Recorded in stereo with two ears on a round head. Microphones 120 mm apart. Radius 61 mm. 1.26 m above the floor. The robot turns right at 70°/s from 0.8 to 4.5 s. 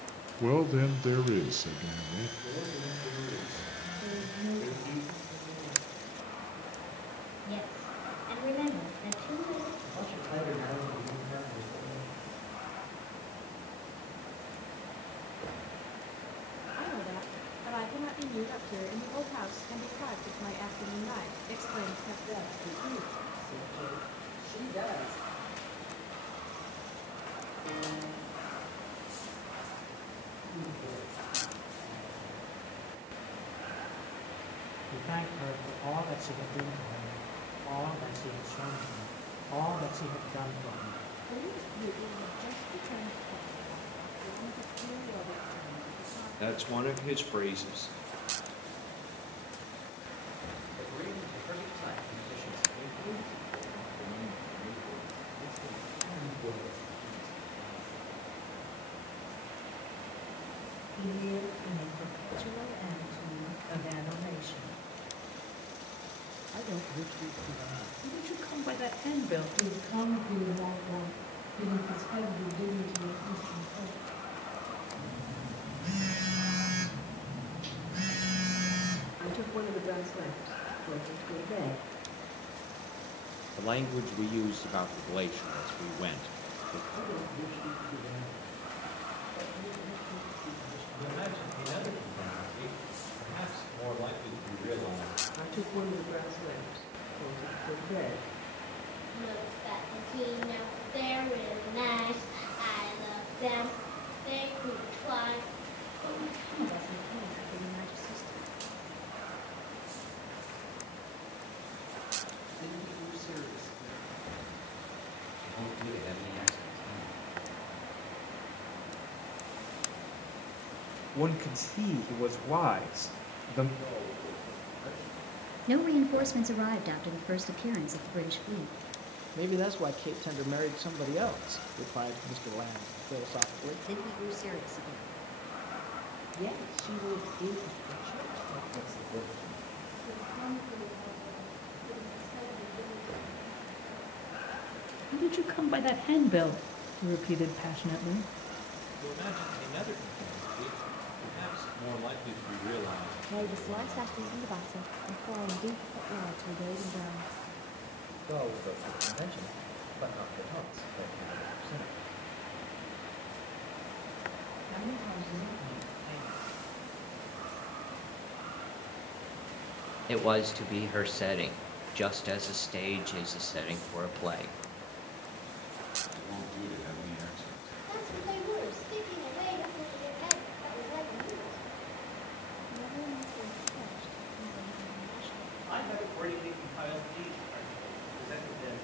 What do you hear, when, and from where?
0.4 s a man speaking: 170° right, 0.6 m; by 2.3 s 65° right, 0.6 m
2.4 s a man speaking: 60° right, 2.5 m; by 5.0 s 85° left, 2.5 m
4.0 s a woman speaking: 110° right, 0.9 m; by 5.9 s 75° right, 0.9 m
7.4 s a woman speaking: 65° left (ahead or behind), 4.5 m
9.8 s a man speaking: 25° right (ahead or behind), 7.5 m
16.8 s a woman speaking: 20° left (ahead or behind), 1.5 m
22.3 s a woman speaking: 25° left (ahead or behind), 4.5 m
27.6 s a piano: 50° left (ahead or behind), 5 m
30.4 s a man speaking: 65° right (ahead or behind), 4.5 m
34.9 s a man speaking: 20° left (ahead or behind), 1.5 m
41.3 s a woman speaking: 70° left (ahead or behind), 1.0 m
46.4 s a man speaking: 45° left (ahead or behind), 1.3 m
50.8 s a man speaking: 15° right (ahead or behind), 5.5 m
52.7 s a man speaking: 10° left (ahead or behind), 2 m
56.0 s a man speaking: 25° right (ahead or behind), 5.5 m
61.0 s a woman speaking: 65° left (ahead or behind), 2.5 m
66.5 s a man speaking: 30° right (ahead or behind), 0.9 m
68.0 s a woman speaking: 85° left, 2 m
69.6 s a woman speaking: 50° right (ahead or behind), 7 m
75.0 s a phone buzzing: 55° right (ahead or behind), 1.7 m
79.2 s a woman speaking: 55° left (ahead or behind), 2 m
83.6 s a man speaking: 40° left (ahead or behind), 0.5 m
86.9 s a man speaking: 40° left (ahead or behind), 2.5 m
91.0 s a man speaking: 60° left (ahead or behind), 4.5 m
95.4 s a woman speaking: 70° left (ahead or behind), 1.9 m
99.1 s singing: 10° left (ahead or behind), 5 m
106.0 s a woman speaking: 70° right (ahead or behind), 2 m
112.6 s a woman speaking: 40° left (ahead or behind), 3.5 m
115.4 s a man speaking: 80° left, 3.5 m
121.1 s a man speaking: 20° left (ahead or behind), 0.8 m
123.8 s a man speaking: 30° left (ahead or behind), 3 m
125.7 s a woman speaking: 85° right, 0.8 m
129.3 s a man speaking: 40° right (ahead or behind), 0.6 m
133.9 s a woman speaking: centre (ahead or behind), 0.9 m
136.3 s a woman speaking: 30° right (ahead or behind), 1.6 m
138.7 s a man speaking: 25° right (ahead or behind), 2.5 m
140.1 s a woman speaking: 30° right (ahead or behind), 4 m
145.1 s a woman speaking: 65° left (ahead or behind), 0.6 m
149.0 s a man speaking: 45° left (ahead or behind), 1.9 m
153.3 s a woman speaking: 20° right (ahead or behind), 0.5 m
158.3 s a man speaking: 45° right (ahead or behind), 1.0 m
164.7 s a woman speaking: 55° right (ahead or behind), 6 m
170.1 s a man speaking: 5° left (ahead or behind), 0.9 m
176.1 s a man speaking: centre (ahead or behind), 3.5 m
177.9 s a woman speaking: 40° left (ahead or behind), 3.5 m
182.7 s a woman speaking: 45° left (ahead or behind), 1.8 m
185.7 s a man speaking: 10° right (ahead or behind), 6.5 m